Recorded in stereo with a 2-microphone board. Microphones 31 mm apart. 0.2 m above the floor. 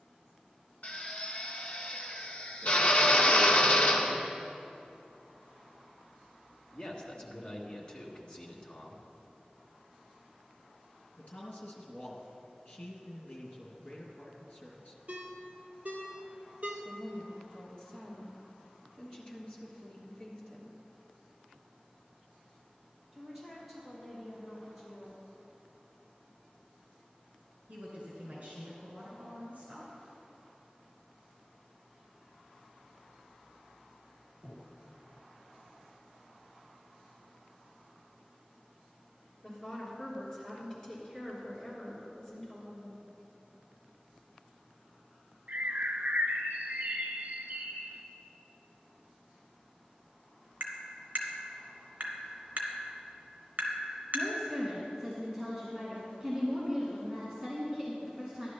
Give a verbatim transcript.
Yes, that's a good idea too, conceded Tom. The Thomases' wallet, sheathed in leaves with greater particle surface. The moment he felt a sound, then she turned swiftly and faced him. To return to the Lady of Nocaturo. He looked as if he might shoot at the waterfall and stop. The thought of Herbert's having to take care of her ever was intolerable. No experiment, says an intelligent writer, can be more beautiful than that of setting the kitten for the first time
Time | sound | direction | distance
0.8 | a drill | 45° left (ahead or behind) | 1.4 m
6.7 | a man speaking | 25° left (ahead or behind) | 2 m
11.2 | a man speaking | 45° left (ahead or behind) | 3 m
15.1 | a ringtone | 45° right (ahead or behind) | 2.5 m
16.9 | a woman speaking | 20° left (ahead or behind) | 3 m
23.1 | a woman speaking | 10° right (ahead or behind) | 4.5 m
27.7 | a woman speaking | 50° right (ahead or behind) | 3 m
34.4 | breathing | 15° left (ahead or behind) | 1.5 m
39.4 | a woman speaking | 20° left (ahead or behind) | 3.5 m
45.5 | a bird | 65° right (ahead or behind) | 0.5 m
50.6 | tapping | 60° right (ahead or behind) | 1.7 m
54.1 | a woman speaking | 15° right (ahead or behind) | 2.5 m